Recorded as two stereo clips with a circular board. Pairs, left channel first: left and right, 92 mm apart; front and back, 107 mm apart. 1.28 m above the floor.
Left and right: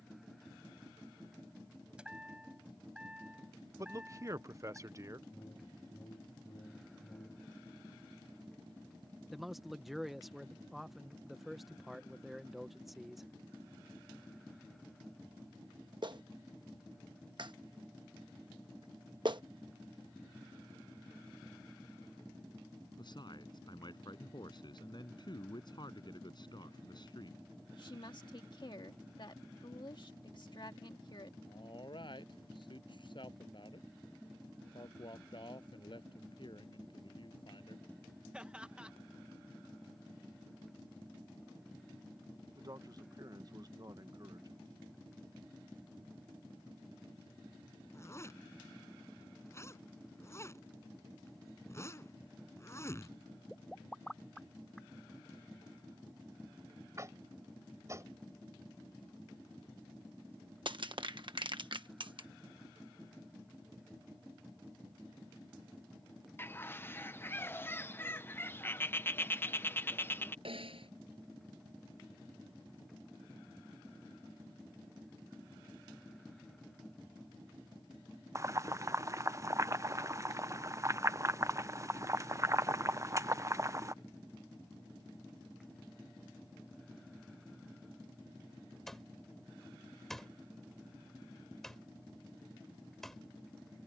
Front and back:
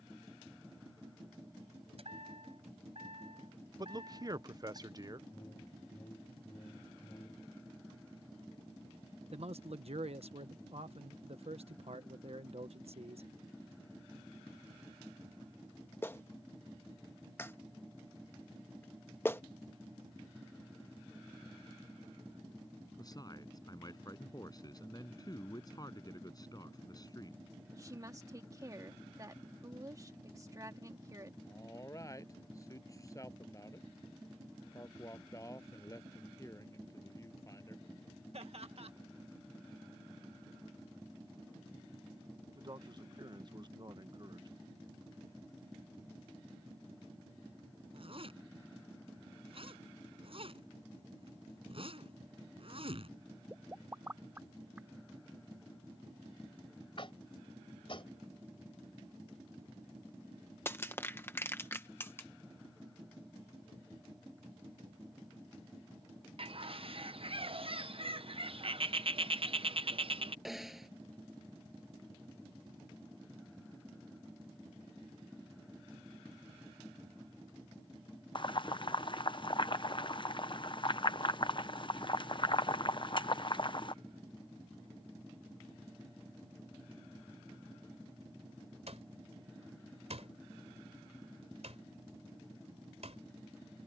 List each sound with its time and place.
2.0 s a chime: 170° right
3.8 s a man speaking: 135° right
5.3 s a whoosh: 50° left
9.3 s a man speaking: straight behind
16.0 s a clap: 65° right
23.0 s a man speaking: 55° left
27.7 s a woman speaking: 120° left
31.4 s a man speaking: 60° left
38.3 s laughter: 170° right
42.5 s a man speaking: 135° right
47.9 s a zipper: 150° left
53.5 s a pop: 155° left
57.0 s tapping: 35° right
60.6 s crushing: 65° right
66.4 s a bird: 155° left
70.5 s a snare drum: 90° right
78.3 s boiling: 35° right
88.9 s an alarm clock: 175° left